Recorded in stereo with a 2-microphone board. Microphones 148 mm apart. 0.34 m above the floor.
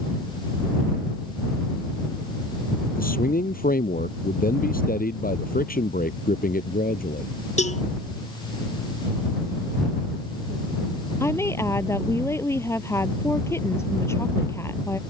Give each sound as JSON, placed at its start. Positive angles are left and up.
{"t": 3.0, "sound": "a man speaking", "side_deg": 80}
{"t": 7.6, "sound": "a cowbell", "side_deg": 55}
{"t": 11.2, "sound": "a woman speaking", "side_deg": 20}